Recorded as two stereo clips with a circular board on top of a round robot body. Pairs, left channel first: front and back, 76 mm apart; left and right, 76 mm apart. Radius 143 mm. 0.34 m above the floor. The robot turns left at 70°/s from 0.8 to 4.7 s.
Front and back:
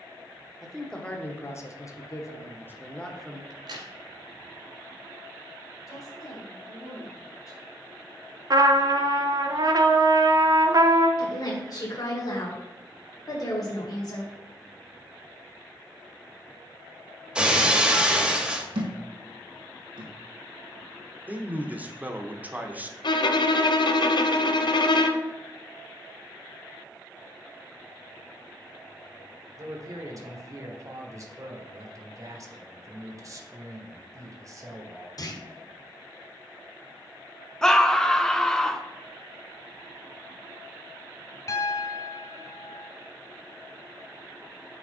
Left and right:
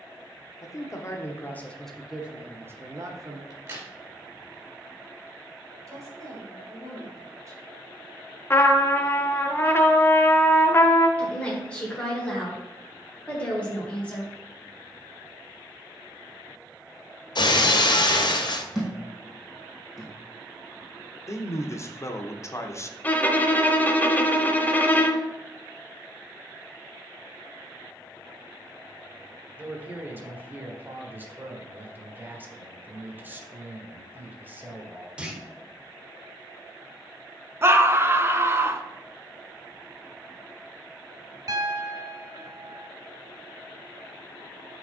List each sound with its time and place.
0.6 s a man speaking: 85° left, 1.2 m; by 3.4 s 100° right, 1.2 m
3.5 s a crack: 130° right, 1.6 m; by 3.9 s 160° right, 1.6 m
5.9 s a woman speaking: 40° right, 2.5 m
8.5 s a trumpet: 150° left, 0.8 m
11.2 s a woman speaking: 20° left, 1.8 m
17.4 s breaking glass: 100° left, 1.1 m
18.8 s a thud: 175° right, 2.5 m
21.3 s a man speaking: 120° left, 1.0 m
23.0 s a violin: 20° left, 0.8 m
29.6 s a man speaking: 150° right, 1.6 m
35.2 s a clunk: 15° right, 1.3 m
37.6 s a scream: 75° right, 0.9 m
41.5 s a piano: 50° right, 1.0 m